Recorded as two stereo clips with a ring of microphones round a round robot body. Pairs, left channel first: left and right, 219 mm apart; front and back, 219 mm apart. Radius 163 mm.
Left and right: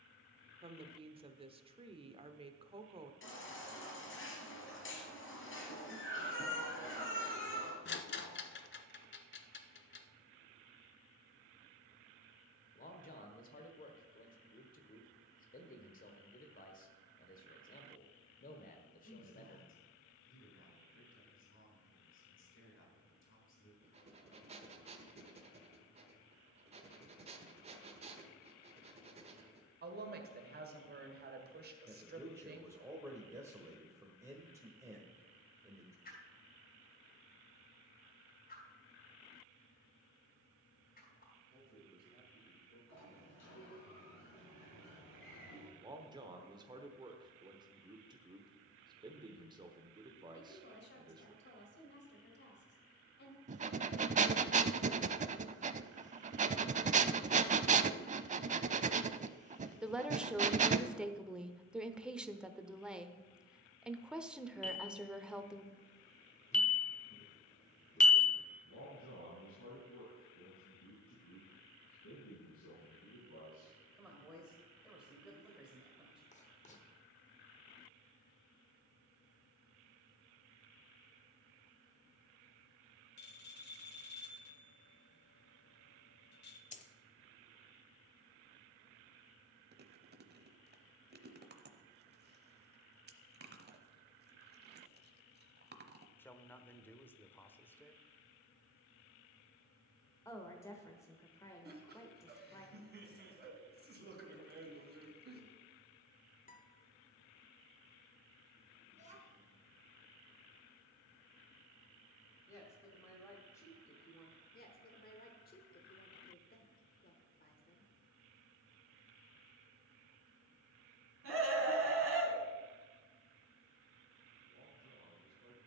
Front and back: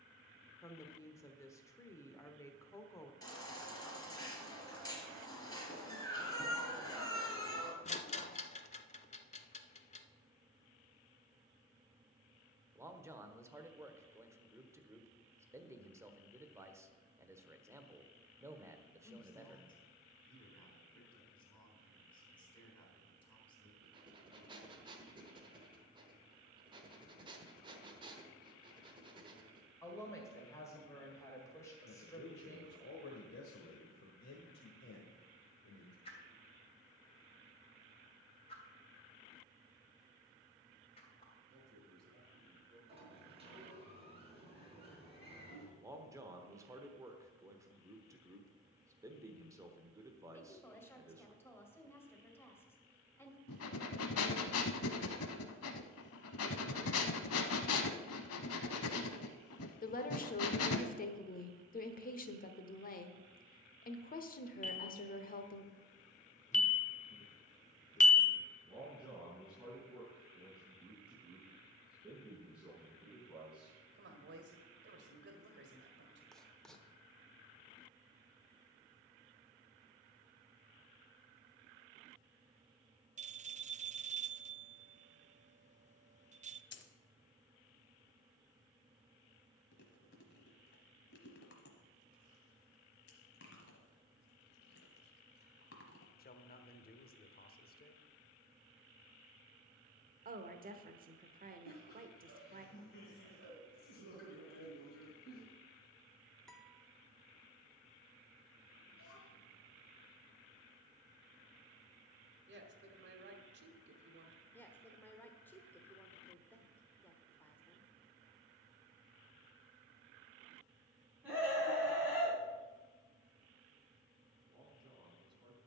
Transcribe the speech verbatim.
From the beans of this tree are made cocoa Long John was hard at work, going from group to group, bending himself in good advice, and as for example, no man could have shown him better. He would now prick up his long nose and stare out at the top sleepily. A lummox that hasn't learned how to push a And the strip of region ink. was already desolated from end to end when the cultivators actively focused on Long John was hard at work, going from group to group, bending himself in good advice, People at and Shark's as for camp told us soon master her tasks. And The letter showed unmistakably their impatience at the delay, and questioned her as to her health and Long John was hard at work, going from group to group, bending himself in good advice. Come on, boys. There were some good lookers in that bunch. Shall we not then do as the apostles did? Oh, our deference and propriety quite disquiet. Look at her angrily. Yes, look at my right cheek if you want to. Yes, look at my right cheek if you want to play Beck, Gluck advised them. Long John was hard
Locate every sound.
0.6 s a woman speaking: 60° right, 0.9 m
3.2 s a baby crying: 75° left, 4 m
7.8 s a rattle: 55° left, 0.8 m
12.8 s a man speaking: 110° left, 1.3 m
19.0 s a man speaking: 80° left, 4.5 m
23.8 s breathing: 125° right, 1.1 m
29.8 s a woman speaking: 75° right, 1.8 m
31.9 s a man speaking: 15° right, 1.5 m
36.0 s a whoosh: 55° left, 3 m
41.5 s a man speaking: 85° left, 5 m
42.9 s a sliding door: 120° left, 4.5 m
45.8 s a man speaking: 125° right, 1.1 m
50.3 s a woman speaking: 80° left, 2.5 m
53.5 s breathing: 30° right, 0.6 m
59.8 s a woman speaking: 5° right, 1.0 m
64.6 s a bell: 45° left, 1.5 m
68.6 s a man speaking: 95° left, 4.5 m
73.9 s a woman speaking: 175° right, 1.5 m
76.3 s writing: 85° left, 1.4 m
83.2 s a bell: 125° left, 0.5 m
86.7 s a dropped coin: 35° left, 1.1 m
89.7 s chewing: 50° right, 1.0 m
96.2 s a man speaking: 10° left, 1.1 m
100.2 s a woman speaking: 160° left, 1.1 m
101.7 s laughter: 55° right, 3 m
106.5 s a guitar: 85° left, 1.3 m
108.9 s a child speaking: 35° right, 3 m
112.5 s a woman speaking: 165° left, 1.5 m
114.5 s a woman speaking: 80° left, 1.1 m
121.2 s a scream: 95° right, 3 m
124.5 s a man speaking: 110° left, 5 m